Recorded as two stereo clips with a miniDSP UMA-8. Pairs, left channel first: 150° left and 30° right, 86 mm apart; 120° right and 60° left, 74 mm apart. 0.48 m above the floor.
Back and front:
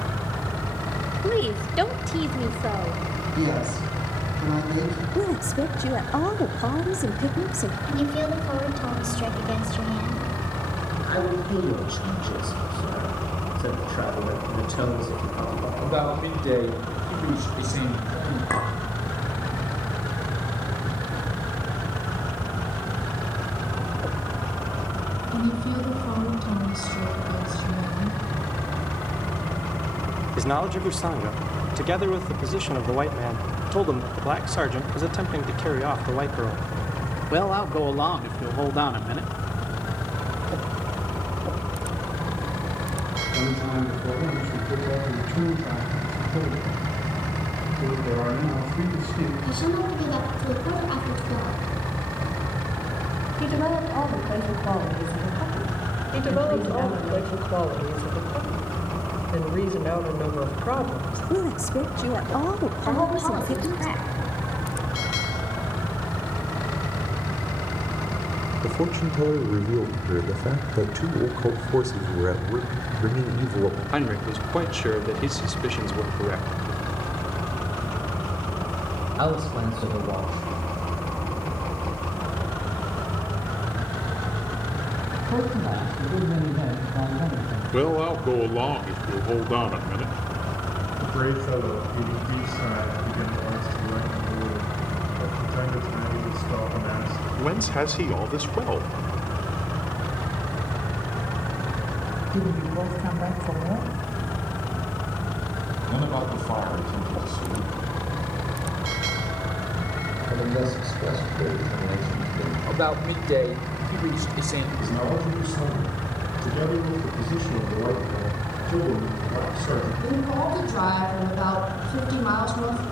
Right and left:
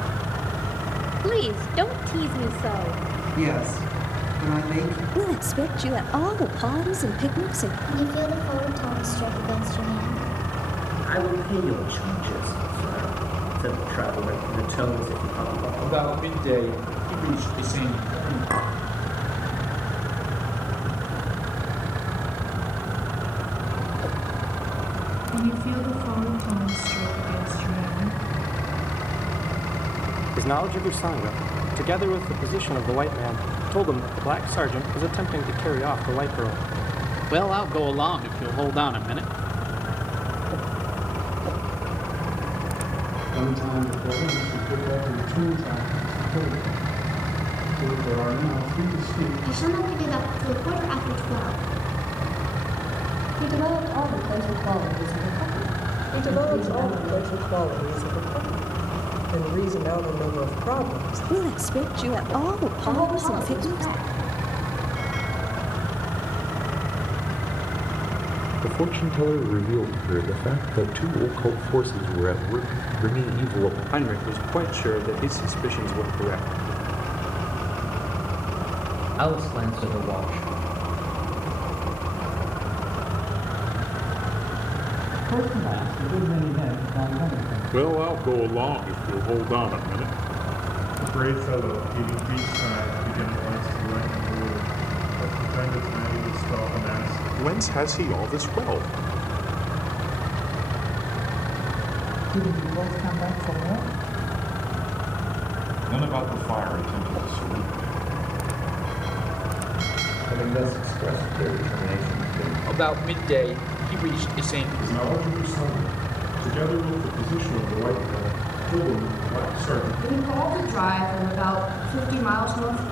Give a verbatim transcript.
Please, don't tease me so. Yes. Can I make... We'll expect you at all the parties and picnics and... Can you feel the forward palm strike against your hand? I will pay your charges, sir, said the traveler in a tone as if he found out. About midday, he reached a sandy plain. Can you feel the forward palm strike against your hand? His knowledge of Usanga, together with the position of the white man, told him that the black sergeant was attempting to carry off the white girl. Well, I'll go along if you'll hold on a minute. One time before him, she picked up and returned traffic. So there are now three distinct... I shall not give it up till a quarter after twelve. He developed all the pleasant qualities of a puppy. He develops all the pleasant qualities of a puppy. And reason out a number of problems. We'll expect you at all the parties and picnics. The fortune teller revealed to her the fact that two occult forces were at work bringing evil upon. Heinrich was quite sure that his suspicions were correct. Alice glanced at her watch. First and last, a good many men found anything. Well, I'll go along if you'll hold on a minute. The brave fellow, giving deep sighs, began at once to write in the wood. But from time to time he would stop and ask, whence has he all this wealth? Didn't you both come back from war? None about the fire attempted to salute. Having thus expressed their determination, about midday, he reached a Saint His knowledge of the sun, together with the position of the white man, told him the black sergeant. We called to drive from about fifty miles north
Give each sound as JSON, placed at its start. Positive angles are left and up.
{"t": 1.2, "sound": "a woman speaking", "azimuth_deg": 160, "distance_m": 0.8}
{"t": 3.4, "sound": "a woman speaking", "azimuth_deg": -5, "distance_m": 4.5}
{"t": 5.2, "sound": "a woman speaking", "azimuth_deg": 150, "distance_m": 1.0}
{"t": 7.9, "sound": "a woman speaking", "azimuth_deg": -130, "distance_m": 1.9}
{"t": 11.1, "sound": "a man speaking", "azimuth_deg": 180, "distance_m": 5.0}
{"t": 15.8, "sound": "a man speaking", "azimuth_deg": 20, "distance_m": 7.0}
{"t": 18.5, "sound": "a clink", "azimuth_deg": 90, "distance_m": 5.5}
{"t": 25.3, "sound": "a woman speaking", "azimuth_deg": 115, "distance_m": 4.0}
{"t": 30.4, "sound": "a man speaking", "azimuth_deg": -100, "distance_m": 0.9}
{"t": 37.3, "sound": "a man speaking", "azimuth_deg": 175, "distance_m": 0.8}
{"t": 43.4, "sound": "a man speaking", "azimuth_deg": 30, "distance_m": 7.5}
{"t": 49.4, "sound": "a woman speaking", "azimuth_deg": 160, "distance_m": 5.0}
{"t": 53.4, "sound": "a woman speaking", "azimuth_deg": 80, "distance_m": 3.5}
{"t": 56.1, "sound": "a woman speaking", "azimuth_deg": -140, "distance_m": 2.5}
{"t": 61.3, "sound": "a woman speaking", "azimuth_deg": 145, "distance_m": 0.9}
{"t": 62.9, "sound": "a woman speaking", "azimuth_deg": 75, "distance_m": 3.5}
{"t": 68.6, "sound": "a man speaking", "azimuth_deg": -60, "distance_m": 1.5}
{"t": 73.9, "sound": "a man speaking", "azimuth_deg": -110, "distance_m": 1.5}
{"t": 79.2, "sound": "a man speaking", "azimuth_deg": -5, "distance_m": 2.5}
{"t": 85.3, "sound": "a man speaking", "azimuth_deg": 15, "distance_m": 3.0}
{"t": 87.7, "sound": "a man speaking", "azimuth_deg": 75, "distance_m": 1.0}
{"t": 91.0, "sound": "a man speaking", "azimuth_deg": -165, "distance_m": 7.0}
{"t": 97.4, "sound": "a man speaking", "azimuth_deg": -145, "distance_m": 1.0}
{"t": 102.3, "sound": "a woman speaking", "azimuth_deg": -85, "distance_m": 3.0}
{"t": 105.9, "sound": "a man speaking", "azimuth_deg": 175, "distance_m": 3.5}
{"t": 110.3, "sound": "a man speaking", "azimuth_deg": 5, "distance_m": 8.0}
{"t": 112.7, "sound": "a man speaking", "azimuth_deg": -45, "distance_m": 1.8}
{"t": 114.8, "sound": "a man speaking", "azimuth_deg": 175, "distance_m": 7.5}
{"t": 120.0, "sound": "a woman speaking", "azimuth_deg": 175, "distance_m": 6.0}